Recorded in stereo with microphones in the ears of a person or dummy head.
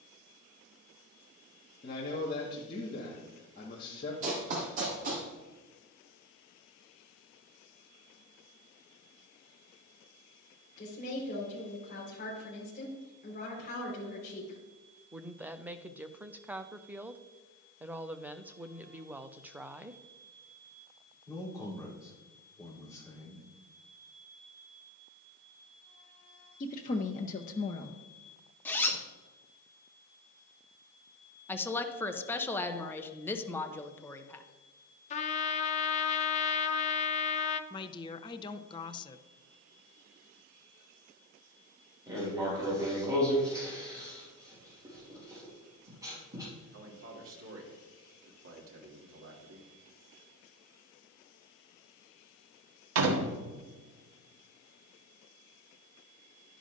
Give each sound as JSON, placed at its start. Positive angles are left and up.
{"t": 1.8, "sound": "a man speaking", "side_deg": 50, "distance_m": 1.5}
{"t": 4.2, "sound": "running footsteps", "side_deg": -40, "distance_m": 2.0}
{"t": 10.8, "sound": "a woman speaking", "side_deg": 45, "distance_m": 4.5}
{"t": 15.1, "sound": "a woman speaking", "side_deg": -10, "distance_m": 0.5}
{"t": 21.3, "sound": "a man speaking", "side_deg": 10, "distance_m": 3.0}
{"t": 26.6, "sound": "a woman speaking", "side_deg": 45, "distance_m": 0.6}
{"t": 28.6, "sound": "a zipper", "side_deg": 10, "distance_m": 0.8}
{"t": 31.5, "sound": "a woman speaking", "side_deg": 15, "distance_m": 0.6}
{"t": 35.1, "sound": "a trumpet", "side_deg": 40, "distance_m": 0.6}
{"t": 37.7, "sound": "a woman speaking", "side_deg": 25, "distance_m": 0.6}
{"t": 42.1, "sound": "writing", "side_deg": -20, "distance_m": 4.5}
{"t": 46.7, "sound": "a man speaking", "side_deg": -75, "distance_m": 2.5}
{"t": 53.0, "sound": "a door slam", "side_deg": -85, "distance_m": 1.7}